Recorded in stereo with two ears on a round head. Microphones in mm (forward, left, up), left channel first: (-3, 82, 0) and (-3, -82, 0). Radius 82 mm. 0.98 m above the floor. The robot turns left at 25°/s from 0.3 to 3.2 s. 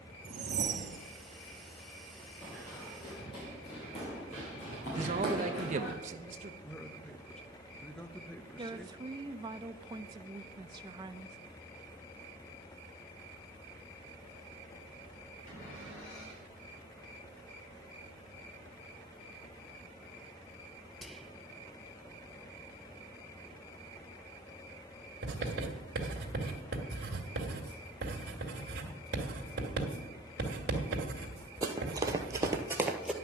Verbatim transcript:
Is all that I can give him. Mister Where are the papers? They got the papers. There are three vital points of weakness, Your Highness.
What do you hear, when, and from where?
0.2 s a whoosh: 65° right (ahead or behind), 1.0 m; by 1.0 s 85° right, 1.0 m
2.4 s running footsteps: 5° left (ahead or behind), 6 m; by 5.9 s 50° left (ahead or behind), 4 m
4.9 s a man speaking: 40° right (ahead or behind), 0.9 m
6.6 s a man speaking: 5° left (ahead or behind), 0.7 m
8.6 s a woman speaking: 25° right (ahead or behind), 0.5 m
15.5 s a cupboard door: 45° left (ahead or behind), 4.5 m
21.0 s whispering: centre (ahead or behind), 0.8 m
25.2 s writing: 65° right (ahead or behind), 2 m
31.6 s running footsteps: 20° right (ahead or behind), 1.4 m; by 33.1 s 5° right (ahead or behind), 1.1 m